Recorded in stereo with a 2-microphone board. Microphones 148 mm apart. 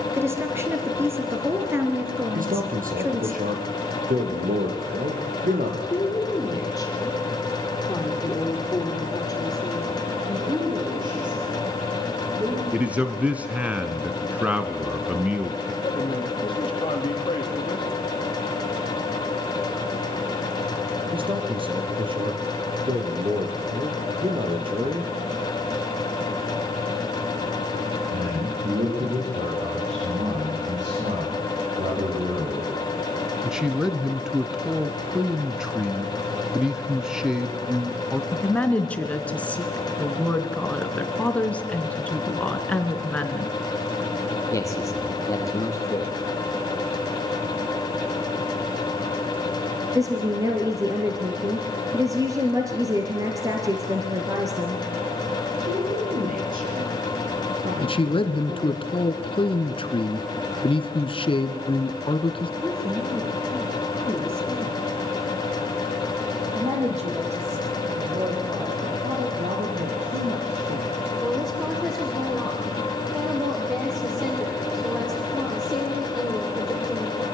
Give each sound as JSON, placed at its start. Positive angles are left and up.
{"t": 0.1, "sound": "a woman speaking", "side_deg": -15, "distance_m": 3.0}
{"t": 2.4, "sound": "a man speaking", "side_deg": -65, "distance_m": 4.0}
{"t": 5.8, "sound": "a woman speaking", "side_deg": 25, "distance_m": 3.5}
{"t": 10.3, "sound": "a woman speaking", "side_deg": -30, "distance_m": 10.0}
{"t": 12.7, "sound": "a man speaking", "side_deg": -10, "distance_m": 1.1}
{"t": 15.8, "sound": "a man speaking", "side_deg": 35, "distance_m": 4.5}
{"t": 21.1, "sound": "a man speaking", "side_deg": -35, "distance_m": 3.0}
{"t": 28.1, "sound": "a man speaking", "side_deg": -55, "distance_m": 7.0}
{"t": 33.4, "sound": "a man speaking", "side_deg": -5, "distance_m": 1.1}
{"t": 38.3, "sound": "a woman speaking", "side_deg": 10, "distance_m": 2.0}
{"t": 44.5, "sound": "a man speaking", "side_deg": 20, "distance_m": 4.5}
{"t": 50.0, "sound": "a woman speaking", "side_deg": -20, "distance_m": 2.5}
{"t": 55.6, "sound": "a woman speaking", "side_deg": -70, "distance_m": 7.0}
{"t": 57.8, "sound": "a man speaking", "side_deg": 35, "distance_m": 1.3}
{"t": 62.6, "sound": "a woman speaking", "side_deg": -15, "distance_m": 4.0}
{"t": 66.4, "sound": "a woman speaking", "side_deg": -45, "distance_m": 6.0}
{"t": 69.4, "sound": "a woman speaking", "side_deg": -45, "distance_m": 4.5}
{"t": 71.2, "sound": "a woman speaking", "side_deg": -15, "distance_m": 4.5}